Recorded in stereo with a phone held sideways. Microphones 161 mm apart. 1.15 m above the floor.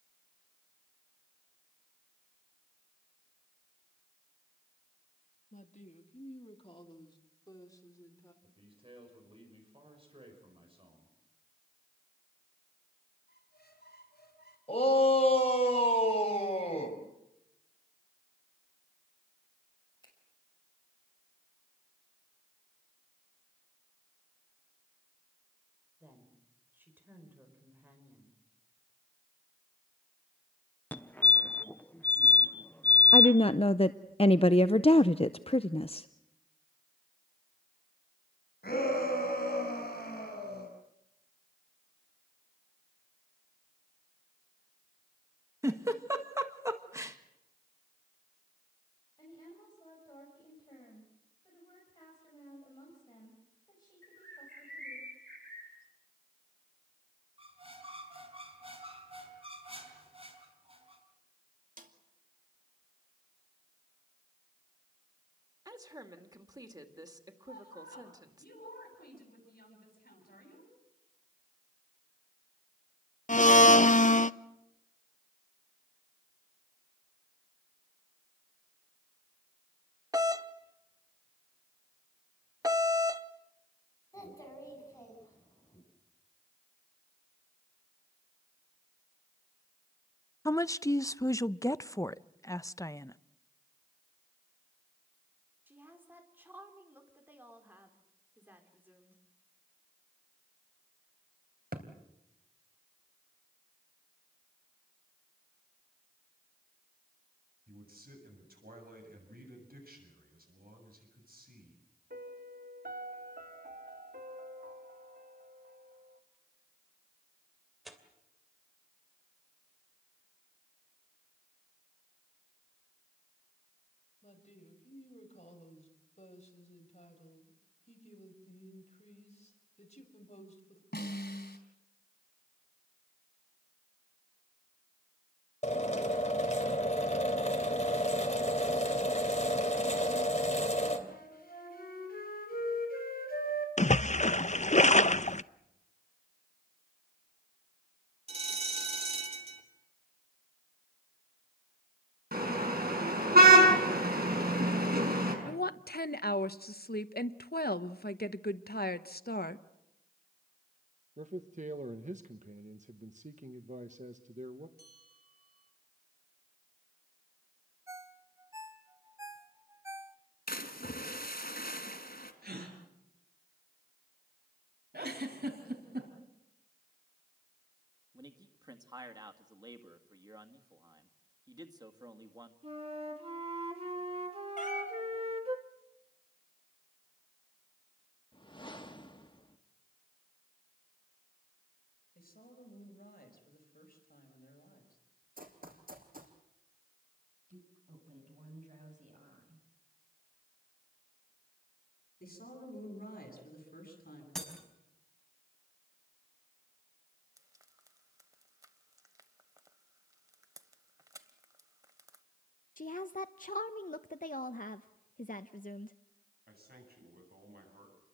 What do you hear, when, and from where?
5.5 s a woman speaking: 55° left (ahead or behind), 1.5 m; by 8.3 s 20° left (ahead or behind), 3.5 m
8.4 s a man speaking: 35° right (ahead or behind), 6 m
13.3 s a squeak: 75° left (ahead or behind), 5 m
14.7 s a shout: 40° left (ahead or behind), 5.5 m
20.0 s a finger snap: 25° left (ahead or behind), 6.5 m
26.0 s a woman speaking: 15° right (ahead or behind), 5.5 m
30.9 s a fire alarm: 10° left (ahead or behind), 1.1 m
33.1 s a woman speaking: 40° left (ahead or behind), 0.6 m
38.6 s a shout: 80° left, 6 m
45.6 s a giggle: 20° right (ahead or behind), 1.6 m
49.2 s a woman speaking: 25° left (ahead or behind), 7 m
54.0 s a bird: 70° right (ahead or behind), 5 m
57.4 s a squeak: 35° right (ahead or behind), 4.5 m
61.8 s a snare drum: 60° right (ahead or behind), 2.5 m
65.7 s a woman speaking: 25° right (ahead or behind), 2.5 m
67.5 s a woman speaking: 65° left (ahead or behind), 9.5 m
73.3 s a blender: 50° left (ahead or behind), 0.6 m
80.1 s a doorbell: 20° right (ahead or behind), 1.2 m
84.1 s a child speaking: 20° left (ahead or behind), 8 m
90.5 s a woman speaking: 20° left (ahead or behind), 0.6 m
95.7 s a woman speaking: 10° right (ahead or behind), 4 m
101.7 s a thud: 70° right (ahead or behind), 3 m
107.7 s a man speaking: 70° right (ahead or behind), 7 m
112.1 s a piano: 75° right (ahead or behind), 1.8 m
117.8 s tearing paper: centre (ahead or behind), 3 m
124.2 s a woman speaking: 45° left (ahead or behind), 5.5 m
130.9 s a snare drum: 80° left, 4 m
135.6 s a drill: 45° left (ahead or behind), 3 m
141.1 s a flute: 65° left (ahead or behind), 8 m
143.8 s a splash: 45° left (ahead or behind), 0.6 m
148.3 s a bell: 40° right (ahead or behind), 3 m
152.3 s a car horn: 70° right (ahead or behind), 6.5 m
155.4 s a woman speaking: 75° left (ahead or behind), 1.0 m
161.2 s a man speaking: 50° right (ahead or behind), 1.2 m
164.8 s a bell: 75° right (ahead or behind), 7.5 m
167.9 s a ringtone: 20° right (ahead or behind), 1.8 m
170.5 s a splash: 70° left (ahead or behind), 2.5 m
172.4 s a gasp: 75° right (ahead or behind), 5.5 m
174.9 s a giggle: 80° right, 3.5 m
178.1 s a man speaking: 25° right (ahead or behind), 2.0 m
182.6 s a flute: 35° right (ahead or behind), 2.5 m
184.6 s a cat meowing: 50° left (ahead or behind), 3 m
188.3 s a whoosh: 30° left (ahead or behind), 1.3 m
192.2 s a woman speaking: 65° left (ahead or behind), 5 m
195.4 s running footsteps: 65° right (ahead or behind), 3 m
197.5 s a woman speaking: 50° right (ahead or behind), 6 m
202.2 s a woman speaking: 65° left (ahead or behind), 9.5 m
204.3 s breaking glass: 5° left (ahead or behind), 5 m
207.4 s frying: 20° right (ahead or behind), 1.4 m
212.8 s a woman speaking: 55° left (ahead or behind), 0.6 m
216.5 s a man speaking: 75° right (ahead or behind), 8 m